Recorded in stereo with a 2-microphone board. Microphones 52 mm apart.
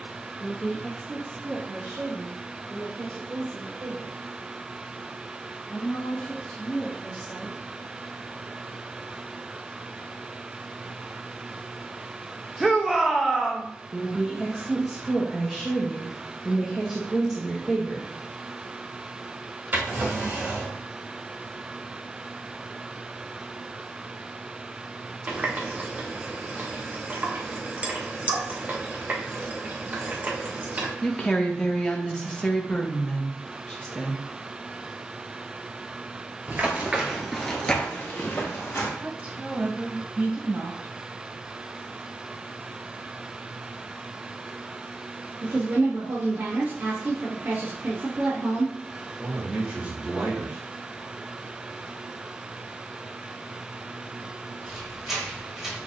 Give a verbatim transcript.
Ele associa a Sheila pela tua esposa inteira. Ela não associa ao site. Will be excellent sport, I assure you, when they catch a glimpse of your figure. You carry a very unnecessary burden, then, she said. But, however, he did not. Because women were holding banners asking for the precious principal at home. Oh, nature's blighted.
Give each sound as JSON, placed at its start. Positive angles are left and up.
{"t": 0.4, "sound": "a woman speaking", "side_deg": 45, "distance_m": 0.8}
{"t": 5.7, "sound": "a woman speaking", "side_deg": 35, "distance_m": 1.7}
{"t": 12.6, "sound": "a shout", "side_deg": -5, "distance_m": 0.7}
{"t": 13.9, "sound": "a woman speaking", "side_deg": -5, "distance_m": 0.8}
{"t": 19.7, "sound": "a drawer", "side_deg": -45, "distance_m": 2.0}
{"t": 25.3, "sound": "a running tap", "side_deg": -30, "distance_m": 0.7}
{"t": 31.0, "sound": "a woman speaking", "side_deg": 20, "distance_m": 0.8}
{"t": 36.5, "sound": "running footsteps", "side_deg": -40, "distance_m": 1.0}
{"t": 39.0, "sound": "a woman speaking", "side_deg": -35, "distance_m": 1.0}
{"t": 45.4, "sound": "a woman speaking", "side_deg": -45, "distance_m": 1.6}
{"t": 49.2, "sound": "a man speaking", "side_deg": -40, "distance_m": 2.0}
{"t": 54.7, "sound": "a squeak", "side_deg": -10, "distance_m": 1.3}